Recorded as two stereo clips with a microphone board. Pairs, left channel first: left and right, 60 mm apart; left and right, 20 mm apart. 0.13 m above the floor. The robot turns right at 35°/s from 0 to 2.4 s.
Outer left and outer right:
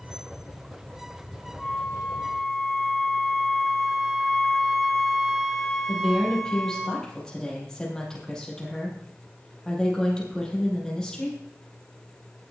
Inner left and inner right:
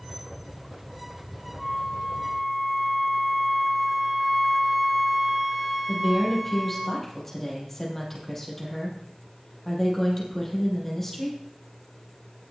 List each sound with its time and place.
1.6 s a flute: 30° left (ahead or behind), 2.0 m; by 6.9 s 10° left (ahead or behind), 2.0 m
5.9 s a woman speaking: 10° left (ahead or behind), 4.5 m